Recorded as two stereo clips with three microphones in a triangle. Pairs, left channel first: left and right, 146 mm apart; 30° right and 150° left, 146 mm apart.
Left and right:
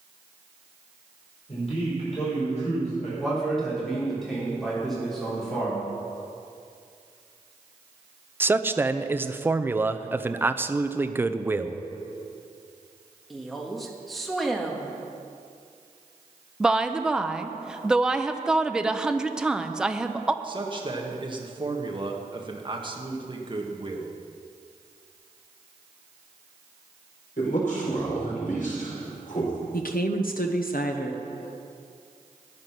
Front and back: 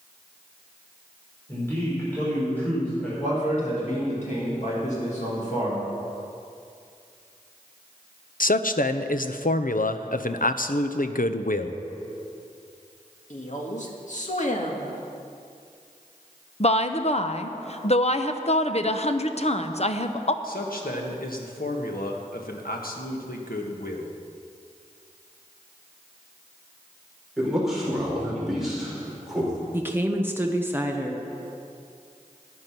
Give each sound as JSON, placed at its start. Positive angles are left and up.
{"t": 1.5, "sound": "a man speaking", "azimuth_deg": 45, "distance_m": 5.0}
{"t": 3.2, "sound": "a man speaking", "azimuth_deg": 0, "distance_m": 6.0}
{"t": 8.4, "sound": "a man speaking", "azimuth_deg": -15, "distance_m": 0.6}
{"t": 13.3, "sound": "a woman speaking", "azimuth_deg": 0, "distance_m": 1.8}
{"t": 16.6, "sound": "a woman speaking", "azimuth_deg": -5, "distance_m": 0.7}
{"t": 20.4, "sound": "a man speaking", "azimuth_deg": -35, "distance_m": 1.7}
{"t": 27.4, "sound": "a man speaking", "azimuth_deg": 60, "distance_m": 5.5}
{"t": 29.7, "sound": "a woman speaking", "azimuth_deg": 75, "distance_m": 0.9}